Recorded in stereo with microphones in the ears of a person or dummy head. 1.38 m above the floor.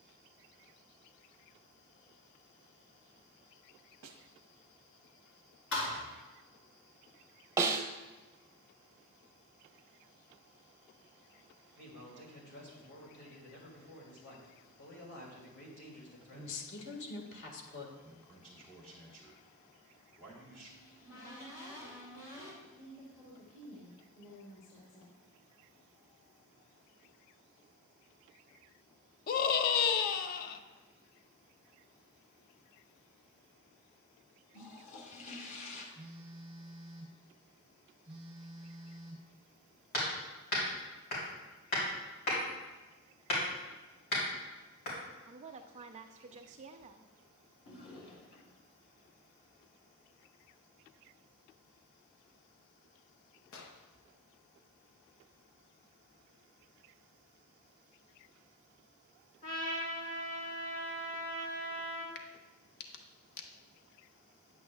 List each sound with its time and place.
4.0 s a snare drum: 85° right, 0.8 m
5.7 s a thud: 70° left (ahead or behind), 3.5 m
7.6 s a snare drum: 20° right (ahead or behind), 0.6 m
11.8 s a man speaking: 60° left (ahead or behind), 2.5 m
16.3 s a woman speaking: 65° left (ahead or behind), 1.9 m
18.0 s a man speaking: centre (ahead or behind), 1.5 m
20.8 s a cupboard door: 75° left (ahead or behind), 2.5 m
22.6 s a woman speaking: 50° left (ahead or behind), 2.5 m
29.3 s a scream: 50° left (ahead or behind), 0.8 m
34.5 s a toilet flushing: 40° left (ahead or behind), 1.3 m
36.0 s a phone buzzing: 30° right (ahead or behind), 1.3 m
39.9 s hammering: 50° left (ahead or behind), 3 m
45.2 s a woman speaking: 35° right (ahead or behind), 0.6 m
47.6 s a drawer: 55° left (ahead or behind), 2.5 m
53.5 s an explosion: 70° left (ahead or behind), 0.9 m
59.4 s a trumpet: 35° left (ahead or behind), 2.5 m
62.1 s a crack: 55° left (ahead or behind), 0.8 m